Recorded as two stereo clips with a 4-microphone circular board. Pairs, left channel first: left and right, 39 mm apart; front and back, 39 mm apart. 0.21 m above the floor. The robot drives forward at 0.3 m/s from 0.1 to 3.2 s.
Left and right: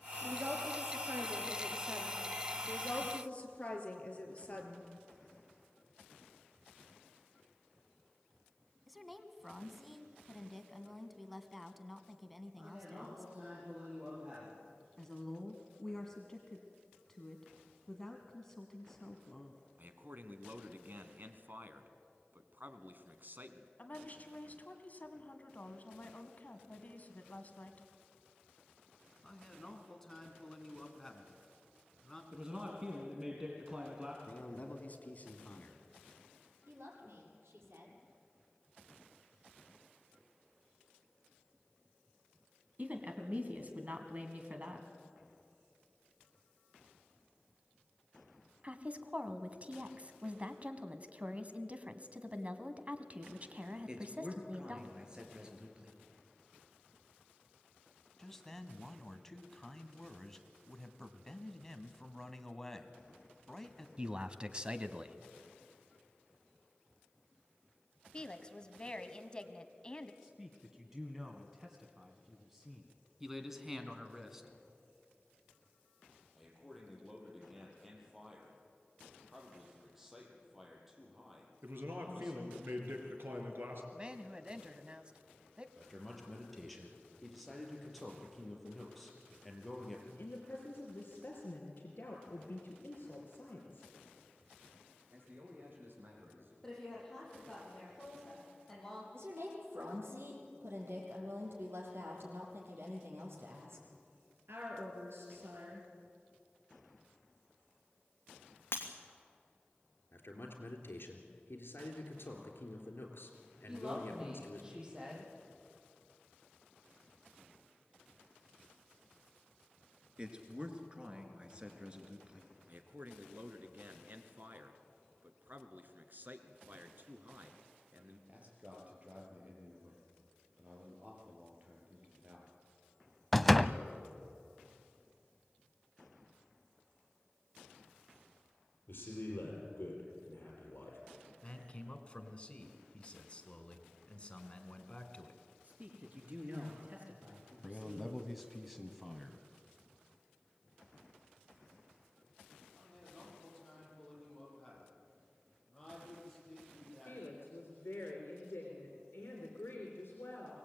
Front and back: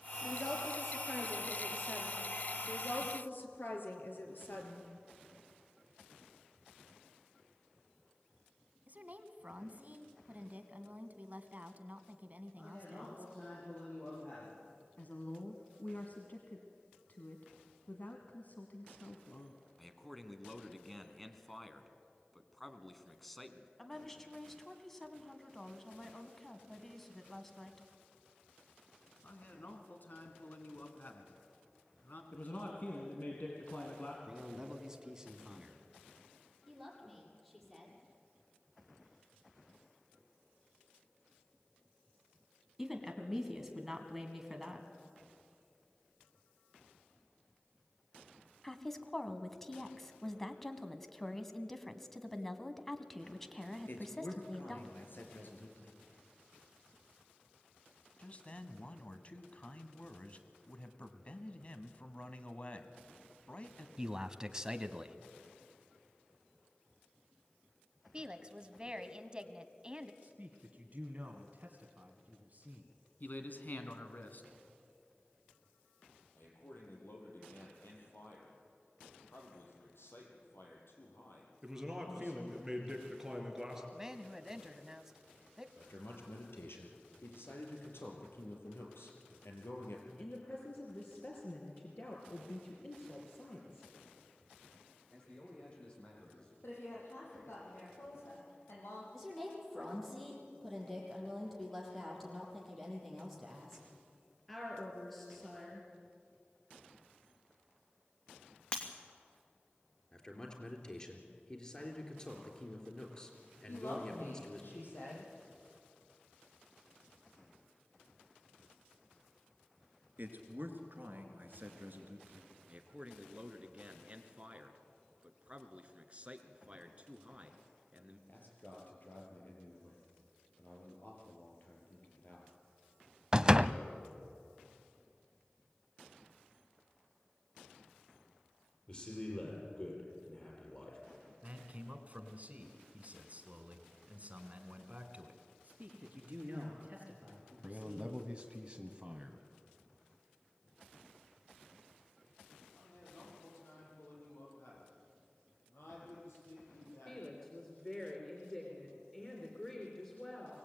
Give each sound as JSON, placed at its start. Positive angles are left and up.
{"t": 0.2, "sound": "a woman speaking", "azimuth_deg": -85, "distance_m": 4.0}
{"t": 2.7, "sound": "a woman speaking", "azimuth_deg": 30, "distance_m": 4.0}
{"t": 8.9, "sound": "a woman speaking", "azimuth_deg": 180, "distance_m": 1.7}
{"t": 12.6, "sound": "a man speaking", "azimuth_deg": -35, "distance_m": 7.0}
{"t": 15.0, "sound": "a woman speaking", "azimuth_deg": 15, "distance_m": 1.5}
{"t": 19.8, "sound": "a man speaking", "azimuth_deg": -85, "distance_m": 1.7}
{"t": 23.8, "sound": "a woman speaking", "azimuth_deg": 75, "distance_m": 1.9}
{"t": 29.2, "sound": "a man speaking", "azimuth_deg": 10, "distance_m": 2.5}
{"t": 32.3, "sound": "a man speaking", "azimuth_deg": -25, "distance_m": 2.5}
{"t": 34.3, "sound": "a man speaking", "azimuth_deg": 110, "distance_m": 2.0}
{"t": 36.7, "sound": "a woman speaking", "azimuth_deg": -90, "distance_m": 7.0}
{"t": 42.8, "sound": "a woman speaking", "azimuth_deg": -100, "distance_m": 2.0}
{"t": 48.6, "sound": "a woman speaking", "azimuth_deg": -75, "distance_m": 1.5}
{"t": 53.9, "sound": "a man speaking", "azimuth_deg": -25, "distance_m": 4.0}
{"t": 58.2, "sound": "a man speaking", "azimuth_deg": 15, "distance_m": 1.5}
{"t": 64.0, "sound": "a man speaking", "azimuth_deg": -130, "distance_m": 1.0}
{"t": 68.1, "sound": "a woman speaking", "azimuth_deg": 135, "distance_m": 1.1}
{"t": 70.2, "sound": "a man speaking", "azimuth_deg": -165, "distance_m": 1.6}
{"t": 73.2, "sound": "a man speaking", "azimuth_deg": -15, "distance_m": 2.0}
{"t": 76.3, "sound": "a man speaking", "azimuth_deg": -10, "distance_m": 6.0}
{"t": 81.6, "sound": "a man speaking", "azimuth_deg": -105, "distance_m": 3.5}
{"t": 83.9, "sound": "a man speaking", "azimuth_deg": -115, "distance_m": 1.3}
{"t": 85.8, "sound": "a man speaking", "azimuth_deg": 0, "distance_m": 4.5}
{"t": 90.1, "sound": "a woman speaking", "azimuth_deg": 45, "distance_m": 4.0}
{"t": 95.1, "sound": "a man speaking", "azimuth_deg": -60, "distance_m": 8.0}
{"t": 96.6, "sound": "a woman speaking", "azimuth_deg": 5, "distance_m": 9.0}
{"t": 99.1, "sound": "a woman speaking", "azimuth_deg": -85, "distance_m": 5.5}
{"t": 104.5, "sound": "a woman speaking", "azimuth_deg": -85, "distance_m": 4.0}
{"t": 108.7, "sound": "breaking glass", "azimuth_deg": 65, "distance_m": 3.0}
{"t": 110.1, "sound": "a man speaking", "azimuth_deg": 65, "distance_m": 3.5}
{"t": 113.7, "sound": "a woman speaking", "azimuth_deg": -20, "distance_m": 7.0}
{"t": 120.2, "sound": "a man speaking", "azimuth_deg": -155, "distance_m": 3.0}
{"t": 122.7, "sound": "a man speaking", "azimuth_deg": -125, "distance_m": 2.0}
{"t": 128.3, "sound": "a man speaking", "azimuth_deg": -40, "distance_m": 6.0}
{"t": 133.3, "sound": "a door slam", "azimuth_deg": 170, "distance_m": 0.6}
{"t": 138.9, "sound": "a man speaking", "azimuth_deg": 55, "distance_m": 6.0}
{"t": 141.4, "sound": "a man speaking", "azimuth_deg": 140, "distance_m": 2.0}
{"t": 145.6, "sound": "a man speaking", "azimuth_deg": -135, "distance_m": 4.5}
{"t": 147.6, "sound": "a man speaking", "azimuth_deg": -175, "distance_m": 1.3}
{"t": 152.7, "sound": "a man speaking", "azimuth_deg": 10, "distance_m": 8.0}
{"t": 157.1, "sound": "a woman speaking", "azimuth_deg": 70, "distance_m": 3.5}